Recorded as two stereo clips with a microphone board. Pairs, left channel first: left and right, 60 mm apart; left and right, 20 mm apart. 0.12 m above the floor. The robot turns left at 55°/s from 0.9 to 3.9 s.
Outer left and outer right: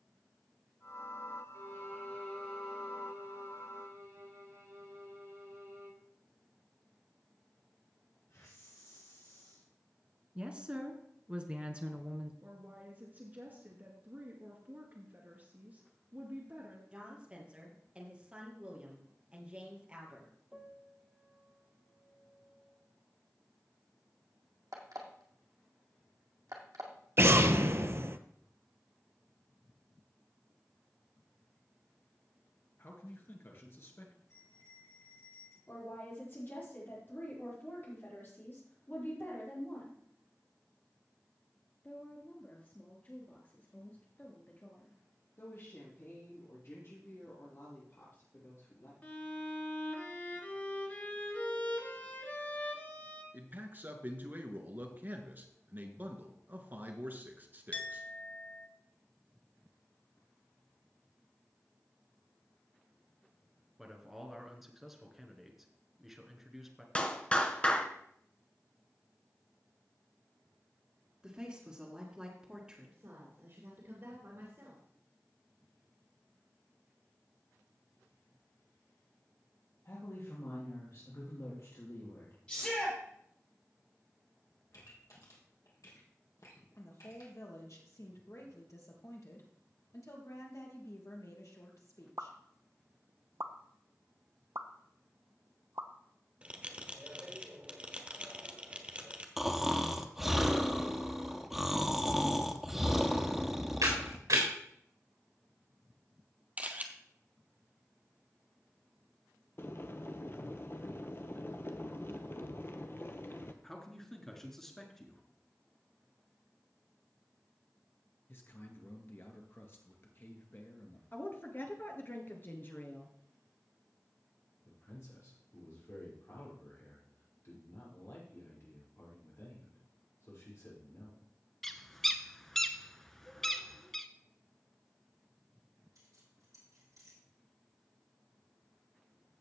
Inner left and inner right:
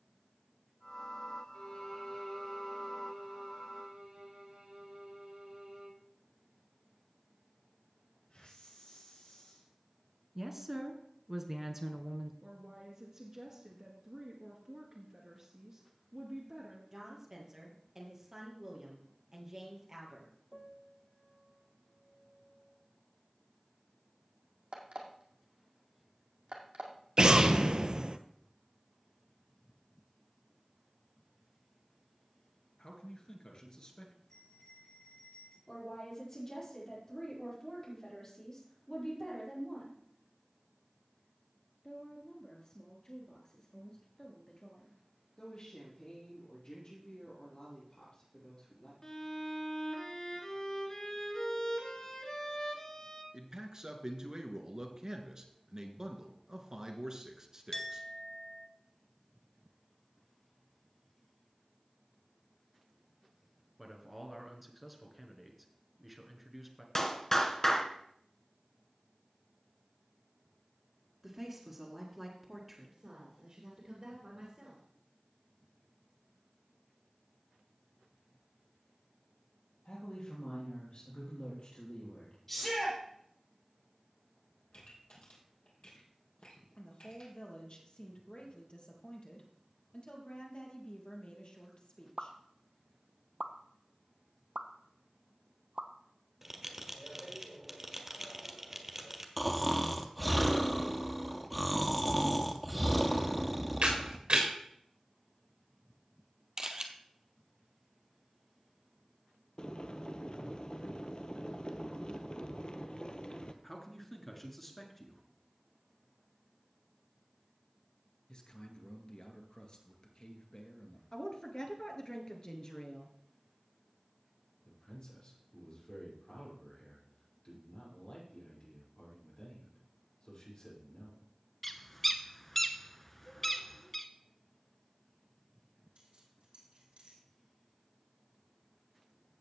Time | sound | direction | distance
1.5 | a violin | 60° left | 2 m
8.3 | a hiss | 75° left (ahead or behind) | 5.5 m
10.3 | a woman speaking | 20° right (ahead or behind) | 1.1 m
12.4 | a woman speaking | 35° right (ahead or behind) | 1.6 m
16.9 | a woman speaking | 20° right (ahead or behind) | 2.5 m
20.5 | a piano | 10° right (ahead or behind) | 1.7 m
24.7 | an alarm clock | 75° right (ahead or behind) | 2.0 m
27.2 | an explosion | 45° right (ahead or behind) | 0.6 m
32.8 | a man speaking | 45° left (ahead or behind) | 1.9 m
34.3 | a bell | 60° left (ahead or behind) | 6.5 m
35.7 | a woman speaking | 40° left (ahead or behind) | 5 m
41.8 | a woman speaking | 35° left (ahead or behind) | 1.6 m
45.4 | a woman speaking | 50° left (ahead or behind) | 4 m
49.0 | a violin | 30° left (ahead or behind) | 1.2 m
53.3 | a man speaking | 35° right (ahead or behind) | 1.3 m
57.7 | a clink | 25° left (ahead or behind) | 0.9 m
63.8 | a man speaking | 5° right (ahead or behind) | 1.5 m
67.0 | a clap | 25° left (ahead or behind) | 1.0 m
71.2 | a woman speaking | 15° right (ahead or behind) | 1.7 m
72.9 | a woman speaking | 50° right (ahead or behind) | 2.5 m
79.8 | a woman speaking | 65° left (ahead or behind) | 3 m
82.5 | a shout | 20° left (ahead or behind) | 5.5 m
84.7 | a pop | 70° left (ahead or behind) | 3 m
86.8 | a woman speaking | 65° left (ahead or behind) | 2.5 m
92.2 | a pop | 70° right (ahead or behind) | 0.7 m
96.4 | a bell | 20° right (ahead or behind) | 1.2 m
99.4 | snoring | 5° right (ahead or behind) | 0.9 m
103.8 | a camera shutter | 85° right | 3.5 m
106.6 | a camera shutter | 25° right (ahead or behind) | 1.1 m
109.6 | boiling | 45° left (ahead or behind) | 0.7 m
113.6 | a man speaking | 10° left (ahead or behind) | 1.5 m
118.3 | a man speaking | 45° left (ahead or behind) | 1.7 m
121.1 | a woman speaking | 40° left (ahead or behind) | 1.7 m
124.7 | a man speaking | 55° left (ahead or behind) | 5.5 m
131.6 | a bird | 10° left (ahead or behind) | 0.6 m
135.9 | keys jangling | 70° right (ahead or behind) | 3.5 m